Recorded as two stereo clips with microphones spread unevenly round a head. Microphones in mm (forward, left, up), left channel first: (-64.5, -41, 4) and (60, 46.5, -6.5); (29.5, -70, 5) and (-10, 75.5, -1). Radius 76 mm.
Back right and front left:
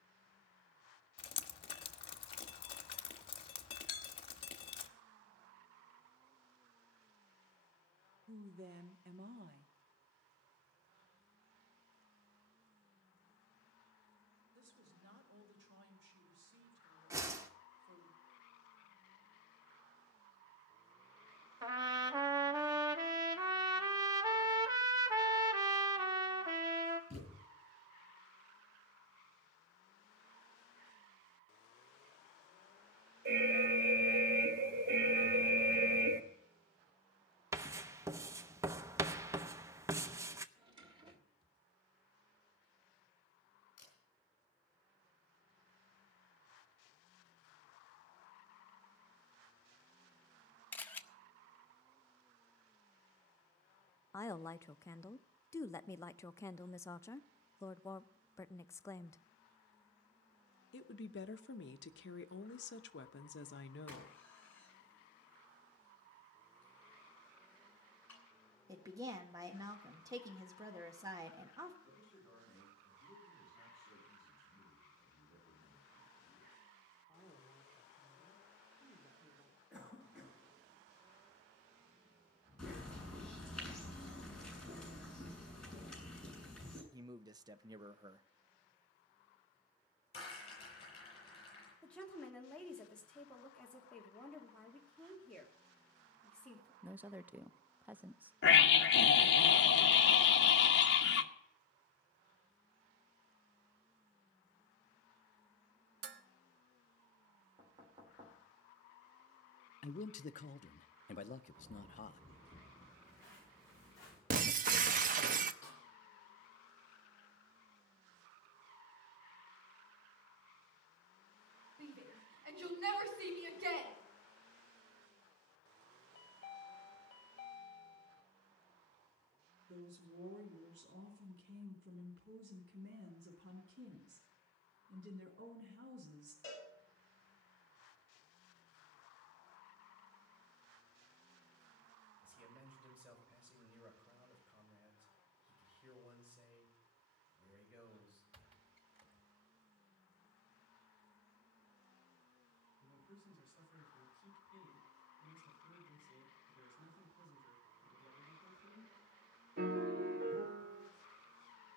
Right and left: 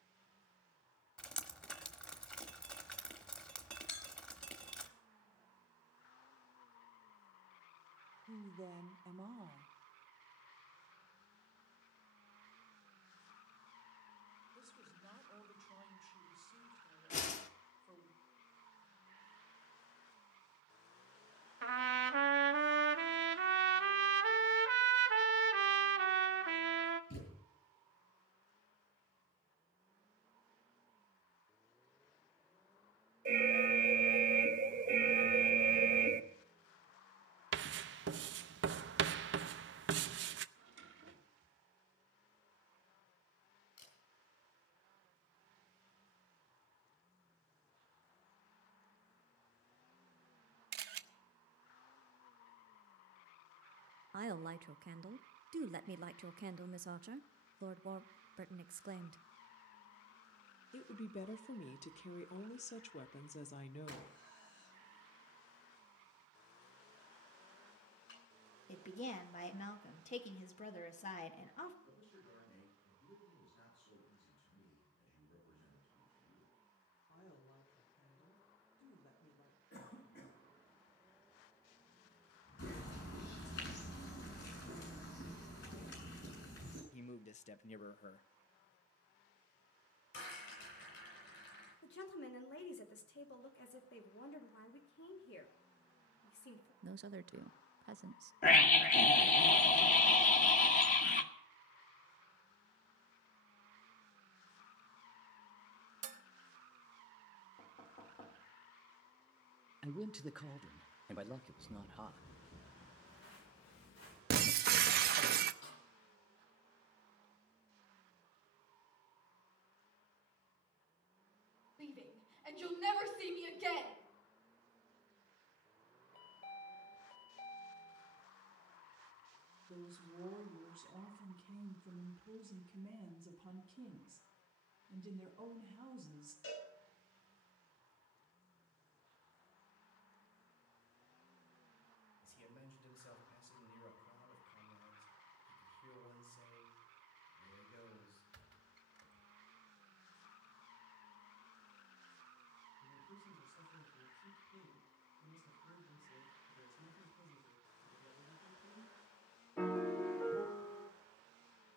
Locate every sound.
1.2 s dripping: 155° right, 1.0 m
3.9 s a clink: 105° right, 3 m
8.3 s a woman speaking: 40° left, 1.2 m
14.5 s a woman speaking: 15° left, 3.5 m
17.1 s a whoosh: 35° right, 1.0 m
21.6 s a trumpet: 100° left, 1.0 m
27.1 s a thud: 95° right, 9.5 m
33.2 s an alarm: 65° left, 1.0 m
37.5 s writing: 105° left, 0.5 m
40.5 s a drawer: 100° left, 1.7 m
43.8 s a camera shutter: 100° right, 5 m
50.7 s a camera shutter: 135° left, 0.6 m
54.1 s a woman speaking: 140° left, 0.5 m
60.7 s a woman speaking: 125° right, 0.9 m
63.9 s a crack: 65° right, 9 m
68.7 s a woman speaking: 30° right, 1.6 m
71.8 s a man speaking: 75° right, 8 m
77.1 s a woman speaking: 55° right, 2.5 m
79.7 s a cough: 60° right, 6.5 m
82.6 s a bird: 60° right, 8 m
86.9 s a man speaking: 30° right, 0.6 m
90.1 s a rattle: 90° right, 9.5 m
91.8 s a woman speaking: 60° right, 2.5 m
96.8 s a woman speaking: 115° left, 0.5 m
98.4 s a scream: 120° right, 1.0 m
106.0 s dishes clattering: 60° left, 0.9 m
107.6 s knocking: 25° right, 2.5 m
109.8 s a man speaking: 175° right, 0.6 m
111.5 s footsteps: 70° right, 9.5 m; by 114.2 s 75° right, 8 m
114.3 s breaking glass: 75° left, 0.8 m
115.6 s a snare drum: 70° right, 10 m
121.8 s a shout: 25° left, 4 m
126.1 s a chime: 115° right, 1.8 m
129.7 s a woman speaking: 40° left, 3 m
136.4 s a cowbell: 70° right, 8 m
142.2 s a man speaking: 45° right, 6 m
148.3 s a squeak: 90° left, 1.9 m
152.8 s a man speaking: 85° right, 7.5 m
159.6 s a piano: 5° left, 1.2 m